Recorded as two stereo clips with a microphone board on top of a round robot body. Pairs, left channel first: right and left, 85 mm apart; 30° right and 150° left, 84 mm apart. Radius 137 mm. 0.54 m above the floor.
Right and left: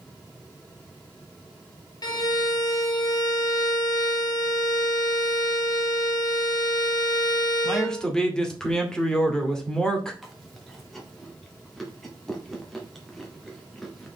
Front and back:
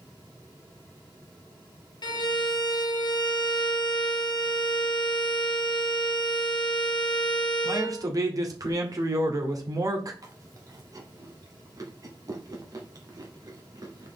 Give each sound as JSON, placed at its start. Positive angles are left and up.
{"t": 2.0, "sound": "a violin", "azimuth_deg": -55, "distance_m": 1.4}
{"t": 7.6, "sound": "a man speaking", "azimuth_deg": -170, "distance_m": 2.5}
{"t": 10.2, "sound": "chewing", "azimuth_deg": -175, "distance_m": 2.5}